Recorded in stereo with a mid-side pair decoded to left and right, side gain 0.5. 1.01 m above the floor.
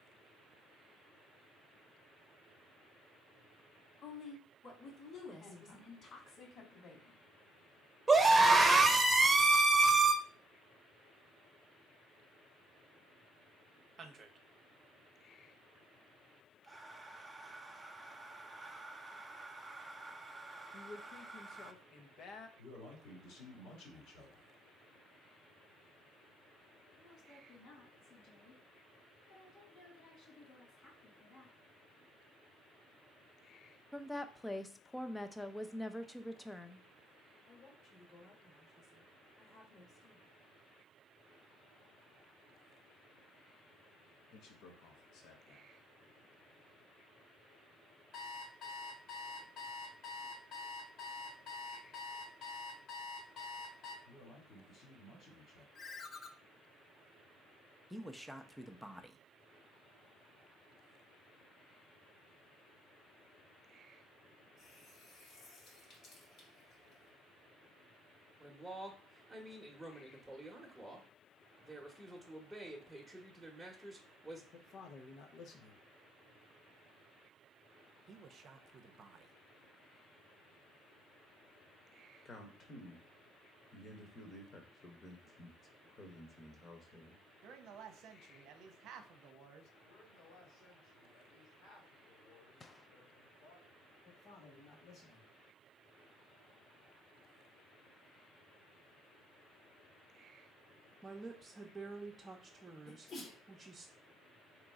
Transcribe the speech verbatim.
Only what with Lewis was an intoxicating. We kept the baby. Hundred. He would keep himself in bad. You are likely to see much of each other. Most likely not, C J. But I don't know that I should be the less happy for that. From that place, poor Meta was never to return. I want you to go out now, she said. I have no sleep. Then she broke off and sat down. He was shot through the body. When law, I mean in Roman and Napoleonic law, their refusal to obey and pay tribute to their masters was... But Father, you're not listening. He was shot through the body. Count two began to feel the effects of Vincent's presence in his household. During the last century, at least half of the wars. During the last century, at least half of the wars. But Father, you're not listening. My lips had barely touched hers when she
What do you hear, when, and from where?
4.0 s a woman speaking: 55° left, 2.0 m
5.4 s a woman speaking: 55° left, 1.9 m
8.1 s a scream: 20° right, 1.2 m
14.0 s a man speaking: 45° right, 0.8 m
16.6 s breathing: 15° right, 0.6 m
20.7 s a man speaking: 55° left, 0.8 m
22.6 s a man speaking: 70° left, 2 m
27.0 s a woman speaking: 60° left, 2.5 m
33.9 s a woman speaking: 5° left, 0.6 m
37.5 s a woman speaking: 50° left, 1.5 m
44.3 s a man speaking: 70° left, 1.1 m
48.1 s an alarm clock: 60° left, 2 m
54.0 s a man speaking: 60° left, 2 m
55.8 s a ringtone: 40° left, 0.7 m
57.9 s a man speaking: straight ahead, 0.7 m
64.6 s a running tap: 60° left, 1.7 m
68.4 s a man speaking: 5° right, 1.1 m
74.5 s a man speaking: 65° left, 0.8 m
78.1 s a man speaking: 55° right, 0.7 m
82.2 s a man speaking: 40° left, 1.3 m
87.4 s a man speaking: 70° right, 0.8 m
89.9 s a man speaking: 65° left, 2.0 m
92.6 s a gunshot: 35° left, 0.6 m
94.0 s a man speaking: 55° left, 1.8 m
101.0 s a woman speaking: 20° right, 0.8 m
102.9 s a sneeze: 50° left, 1.4 m